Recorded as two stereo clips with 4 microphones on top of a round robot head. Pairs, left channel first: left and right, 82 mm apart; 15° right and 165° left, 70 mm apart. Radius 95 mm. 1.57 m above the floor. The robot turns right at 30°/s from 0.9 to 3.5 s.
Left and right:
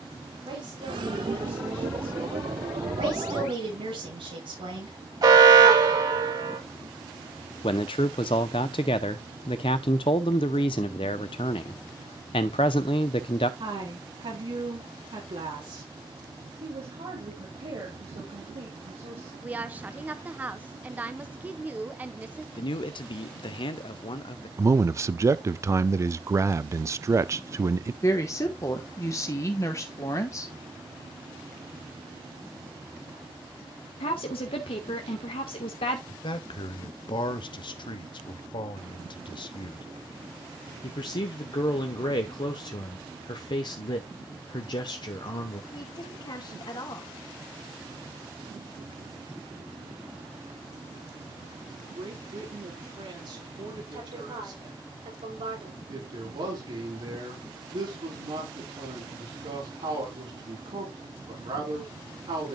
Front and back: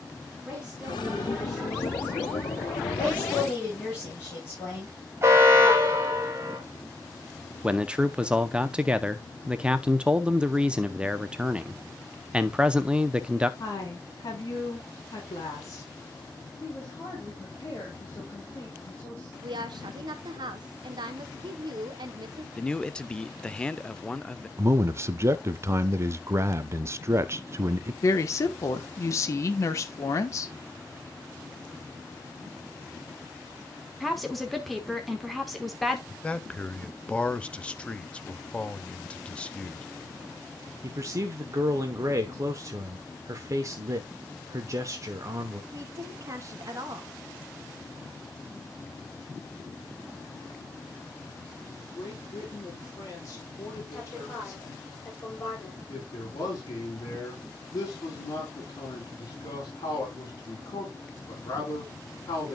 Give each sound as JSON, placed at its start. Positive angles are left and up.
{"t": 0.4, "sound": "a woman speaking", "azimuth_deg": -120, "distance_m": 3.5}
{"t": 3.0, "sound": "a woman speaking", "azimuth_deg": -90, "distance_m": 7.5}
{"t": 5.2, "sound": "an alarm", "azimuth_deg": -130, "distance_m": 1.8}
{"t": 7.6, "sound": "a man speaking", "azimuth_deg": 95, "distance_m": 0.5}
{"t": 13.6, "sound": "a woman speaking", "azimuth_deg": -60, "distance_m": 3.5}
{"t": 16.6, "sound": "a woman speaking", "azimuth_deg": -80, "distance_m": 2.0}
{"t": 19.4, "sound": "a woman speaking", "azimuth_deg": -160, "distance_m": 0.9}
{"t": 22.6, "sound": "a man speaking", "azimuth_deg": 65, "distance_m": 0.7}
{"t": 24.6, "sound": "a man speaking", "azimuth_deg": -145, "distance_m": 0.5}
{"t": 28.0, "sound": "a woman speaking", "azimuth_deg": 30, "distance_m": 1.1}
{"t": 34.0, "sound": "a woman speaking", "azimuth_deg": 75, "distance_m": 1.3}
{"t": 36.1, "sound": "a man speaking", "azimuth_deg": 60, "distance_m": 1.0}
{"t": 40.8, "sound": "a man speaking", "azimuth_deg": 120, "distance_m": 1.0}
{"t": 45.7, "sound": "a woman speaking", "azimuth_deg": 125, "distance_m": 2.5}
{"t": 51.9, "sound": "a woman speaking", "azimuth_deg": -60, "distance_m": 5.0}
{"t": 53.9, "sound": "a woman speaking", "azimuth_deg": -85, "distance_m": 8.5}
{"t": 55.9, "sound": "a man speaking", "azimuth_deg": -60, "distance_m": 4.5}